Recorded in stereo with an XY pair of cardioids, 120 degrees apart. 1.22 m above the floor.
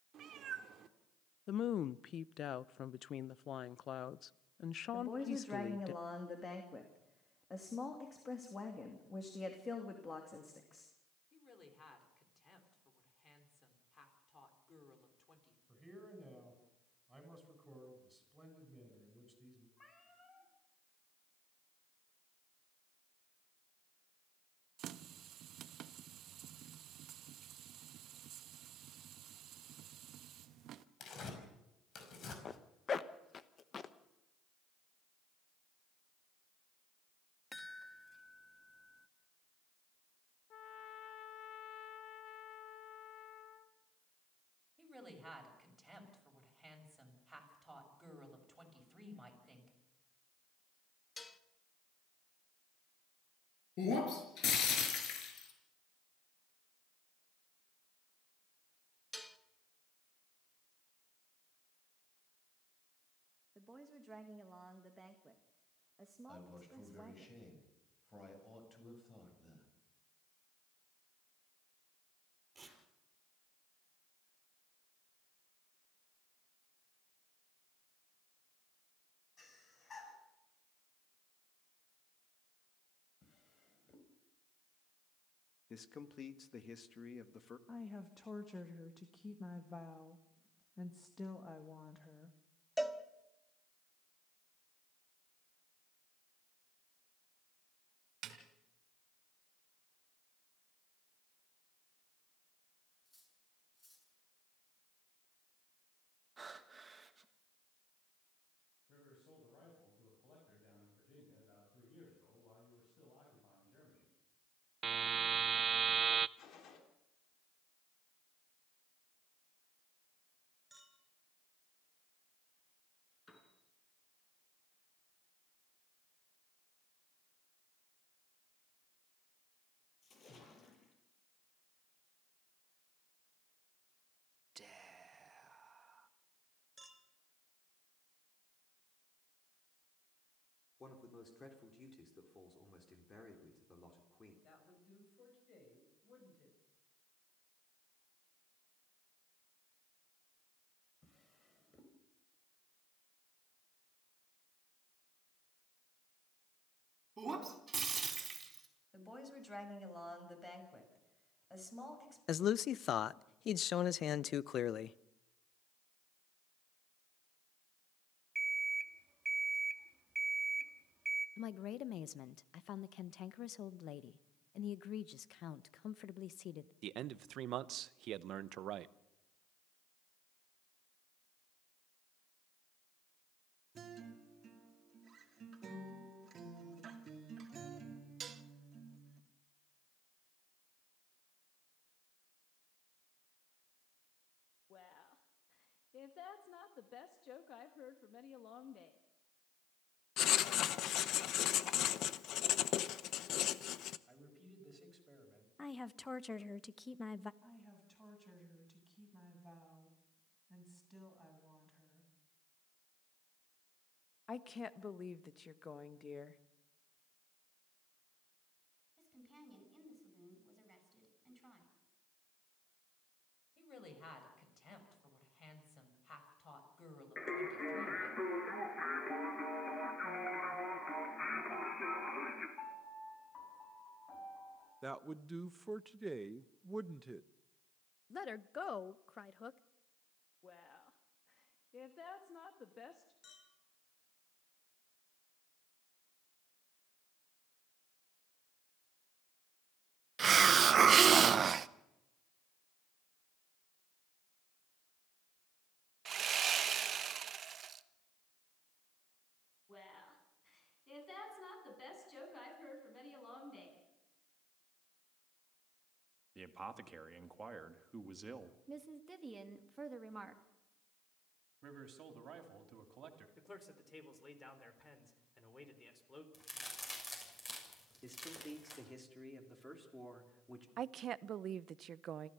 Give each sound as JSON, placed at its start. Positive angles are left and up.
{"t": 0.1, "sound": "a cat meowing", "azimuth_deg": -60, "distance_m": 1.7}
{"t": 1.5, "sound": "a woman speaking", "azimuth_deg": 55, "distance_m": 0.5}
{"t": 4.9, "sound": "a woman speaking", "azimuth_deg": 25, "distance_m": 2.5}
{"t": 11.3, "sound": "a woman speaking", "azimuth_deg": 35, "distance_m": 4.5}
{"t": 15.7, "sound": "a man speaking", "azimuth_deg": -10, "distance_m": 7.5}
{"t": 19.8, "sound": "a cat meowing", "azimuth_deg": 20, "distance_m": 5.0}
{"t": 24.8, "sound": "a running tap", "azimuth_deg": -65, "distance_m": 0.9}
{"t": 31.0, "sound": "tearing paper", "azimuth_deg": 55, "distance_m": 5.5}
{"t": 32.5, "sound": "a zipper", "azimuth_deg": 40, "distance_m": 1.1}
{"t": 37.5, "sound": "a chime", "azimuth_deg": 5, "distance_m": 1.3}
{"t": 40.5, "sound": "a trumpet", "azimuth_deg": 60, "distance_m": 1.3}
{"t": 44.8, "sound": "a woman speaking", "azimuth_deg": -10, "distance_m": 6.5}
{"t": 51.2, "sound": "dishes clattering", "azimuth_deg": 20, "distance_m": 1.1}
{"t": 53.8, "sound": "breaking glass", "azimuth_deg": 65, "distance_m": 5.0}
{"t": 59.1, "sound": "dishes clattering", "azimuth_deg": 0, "distance_m": 1.2}
{"t": 63.5, "sound": "a woman speaking", "azimuth_deg": -15, "distance_m": 1.7}
{"t": 66.3, "sound": "a man speaking", "azimuth_deg": 20, "distance_m": 7.5}
{"t": 72.5, "sound": "tearing paper", "azimuth_deg": -25, "distance_m": 5.0}
{"t": 79.4, "sound": "breathing", "azimuth_deg": 35, "distance_m": 9.5}
{"t": 83.2, "sound": "a drawer", "azimuth_deg": 45, "distance_m": 3.5}
{"t": 85.7, "sound": "a man speaking", "azimuth_deg": 40, "distance_m": 1.6}
{"t": 87.7, "sound": "a woman speaking", "azimuth_deg": 20, "distance_m": 1.6}
{"t": 92.8, "sound": "a cowbell", "azimuth_deg": -5, "distance_m": 1.5}
{"t": 98.2, "sound": "a snare drum", "azimuth_deg": -70, "distance_m": 3.0}
{"t": 103.0, "sound": "cutlery clinking", "azimuth_deg": 15, "distance_m": 7.5}
{"t": 106.4, "sound": "breathing", "azimuth_deg": -25, "distance_m": 1.7}
{"t": 108.9, "sound": "a man speaking", "azimuth_deg": 60, "distance_m": 6.5}
{"t": 114.8, "sound": "a buzzer", "azimuth_deg": -40, "distance_m": 0.5}
{"t": 116.4, "sound": "a gunshot", "azimuth_deg": 70, "distance_m": 3.0}
{"t": 120.7, "sound": "a clink", "azimuth_deg": 0, "distance_m": 5.5}
{"t": 123.3, "sound": "a piano", "azimuth_deg": 20, "distance_m": 4.5}
{"t": 130.0, "sound": "a splash", "azimuth_deg": 40, "distance_m": 5.5}
{"t": 134.6, "sound": "whispering", "azimuth_deg": -30, "distance_m": 1.3}
{"t": 136.8, "sound": "a clink", "azimuth_deg": -5, "distance_m": 3.5}
{"t": 140.8, "sound": "a man speaking", "azimuth_deg": 25, "distance_m": 3.5}
{"t": 144.4, "sound": "a man speaking", "azimuth_deg": 55, "distance_m": 8.0}
{"t": 151.0, "sound": "a drawer", "azimuth_deg": 25, "distance_m": 4.0}
{"t": 157.2, "sound": "breaking glass", "azimuth_deg": -30, "distance_m": 4.0}
{"t": 158.9, "sound": "a woman speaking", "azimuth_deg": 15, "distance_m": 6.0}
{"t": 162.3, "sound": "a man speaking", "azimuth_deg": 55, "distance_m": 0.5}
{"t": 168.3, "sound": "an alarm clock", "azimuth_deg": -15, "distance_m": 1.4}
{"t": 171.4, "sound": "a woman speaking", "azimuth_deg": 65, "distance_m": 0.7}
{"t": 176.8, "sound": "a man speaking", "azimuth_deg": -65, "distance_m": 0.7}
{"t": 183.8, "sound": "a guitar", "azimuth_deg": -45, "distance_m": 2.5}
{"t": 188.2, "sound": "dishes clattering", "azimuth_deg": -40, "distance_m": 1.2}
{"t": 194.7, "sound": "a woman speaking", "azimuth_deg": 60, "distance_m": 1.2}
{"t": 200.2, "sound": "writing", "azimuth_deg": 65, "distance_m": 0.8}
{"t": 204.1, "sound": "a man speaking", "azimuth_deg": -15, "distance_m": 5.5}
{"t": 205.6, "sound": "a woman speaking", "azimuth_deg": 15, "distance_m": 0.9}
{"t": 207.4, "sound": "a woman speaking", "azimuth_deg": 0, "distance_m": 7.5}
{"t": 214.3, "sound": "a woman speaking", "azimuth_deg": 30, "distance_m": 1.1}
{"t": 219.0, "sound": "a woman speaking", "azimuth_deg": -10, "distance_m": 7.5}
{"t": 223.6, "sound": "a woman speaking", "azimuth_deg": 45, "distance_m": 6.0}
{"t": 227.2, "sound": "singing", "azimuth_deg": 25, "distance_m": 3.5}
{"t": 232.6, "sound": "a piano", "azimuth_deg": 30, "distance_m": 7.5}
{"t": 234.8, "sound": "a man speaking", "azimuth_deg": -15, "distance_m": 0.7}
{"t": 238.1, "sound": "a woman speaking", "azimuth_deg": 35, "distance_m": 0.6}
{"t": 240.4, "sound": "a woman speaking", "azimuth_deg": 35, "distance_m": 1.4}
{"t": 243.2, "sound": "a clink", "azimuth_deg": 55, "distance_m": 7.0}
{"t": 250.2, "sound": "a hiss", "azimuth_deg": -40, "distance_m": 0.7}
{"t": 256.1, "sound": "sawing", "azimuth_deg": -45, "distance_m": 0.9}
{"t": 259.7, "sound": "a woman speaking", "azimuth_deg": 30, "distance_m": 9.5}
{"t": 266.4, "sound": "a man speaking", "azimuth_deg": -25, "distance_m": 1.7}
{"t": 268.7, "sound": "a woman speaking", "azimuth_deg": -25, "distance_m": 1.9}
{"t": 271.6, "sound": "a man speaking", "azimuth_deg": -55, "distance_m": 3.0}
{"t": 273.4, "sound": "a man speaking", "azimuth_deg": 20, "distance_m": 4.0}
{"t": 276.3, "sound": "a crack", "azimuth_deg": 15, "distance_m": 7.0}
{"t": 278.0, "sound": "a man speaking", "azimuth_deg": 0, "distance_m": 3.5}
{"t": 280.8, "sound": "a woman speaking", "azimuth_deg": -55, "distance_m": 0.7}